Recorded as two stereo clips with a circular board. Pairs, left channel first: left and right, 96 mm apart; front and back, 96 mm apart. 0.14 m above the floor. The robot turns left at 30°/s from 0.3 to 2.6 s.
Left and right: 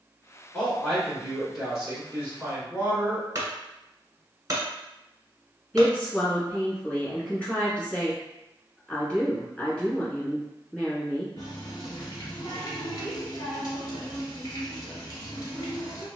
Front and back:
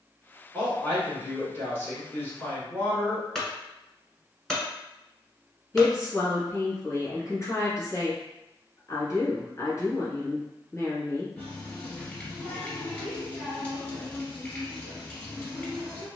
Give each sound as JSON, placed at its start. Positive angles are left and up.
{"t": 0.5, "sound": "a woman speaking", "azimuth_deg": 25, "distance_m": 1.3}
{"t": 3.4, "sound": "a clunk", "azimuth_deg": -85, "distance_m": 1.1}
{"t": 5.7, "sound": "a woman speaking", "azimuth_deg": 20, "distance_m": 1.3}
{"t": 11.4, "sound": "a running tap", "azimuth_deg": 65, "distance_m": 1.4}